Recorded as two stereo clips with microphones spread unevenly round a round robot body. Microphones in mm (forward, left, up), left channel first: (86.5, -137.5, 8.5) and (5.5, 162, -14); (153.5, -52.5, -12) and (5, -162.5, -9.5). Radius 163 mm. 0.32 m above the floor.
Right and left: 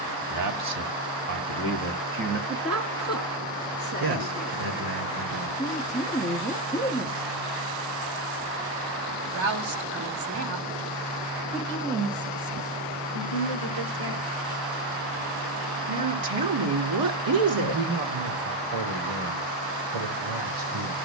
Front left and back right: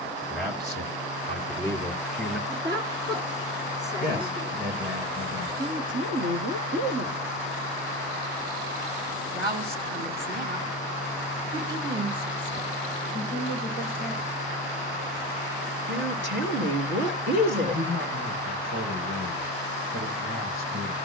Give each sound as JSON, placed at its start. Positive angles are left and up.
{"t": 0.3, "sound": "a man speaking", "azimuth_deg": 125, "distance_m": 1.6}
{"t": 2.5, "sound": "a woman speaking", "azimuth_deg": 150, "distance_m": 4.5}
{"t": 4.0, "sound": "a man speaking", "azimuth_deg": 115, "distance_m": 4.5}
{"t": 5.6, "sound": "a woman speaking", "azimuth_deg": -170, "distance_m": 3.5}
{"t": 9.3, "sound": "a woman speaking", "azimuth_deg": 135, "distance_m": 2.0}
{"t": 11.5, "sound": "a woman speaking", "azimuth_deg": 160, "distance_m": 1.7}
{"t": 13.1, "sound": "a woman speaking", "azimuth_deg": 110, "distance_m": 5.0}
{"t": 15.9, "sound": "a woman speaking", "azimuth_deg": 135, "distance_m": 3.5}
{"t": 17.6, "sound": "a man speaking", "azimuth_deg": 110, "distance_m": 9.5}